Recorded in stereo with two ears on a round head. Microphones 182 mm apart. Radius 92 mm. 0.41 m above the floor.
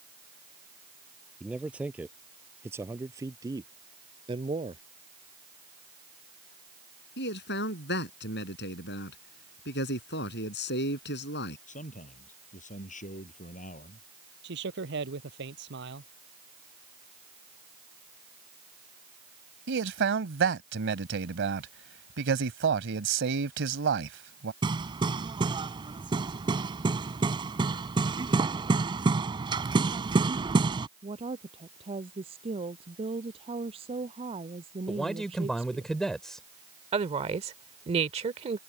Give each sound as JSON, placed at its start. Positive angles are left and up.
{"t": 1.4, "sound": "a man speaking", "side_deg": -5}
{"t": 7.2, "sound": "a man speaking", "side_deg": 60}
{"t": 11.7, "sound": "a man speaking", "side_deg": 40}
{"t": 14.4, "sound": "a man speaking", "side_deg": -55}
{"t": 19.7, "sound": "a man speaking", "side_deg": -65}
{"t": 24.6, "sound": "hammering", "side_deg": -25}
{"t": 31.0, "sound": "a woman speaking", "side_deg": -25}
{"t": 34.9, "sound": "a man speaking", "side_deg": 0}
{"t": 36.9, "sound": "a woman speaking", "side_deg": -30}